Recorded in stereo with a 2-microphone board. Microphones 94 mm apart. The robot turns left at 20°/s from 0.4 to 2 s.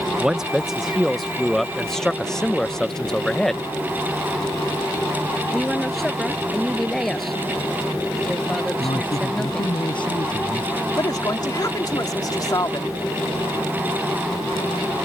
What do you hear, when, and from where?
0.2 s a man speaking: 5° right (ahead or behind); by 3.7 s 5° left (ahead or behind)
5.5 s a woman speaking: 5° left (ahead or behind)
8.8 s a man speaking: 55° left (ahead or behind)
11.0 s a woman speaking: 45° left (ahead or behind)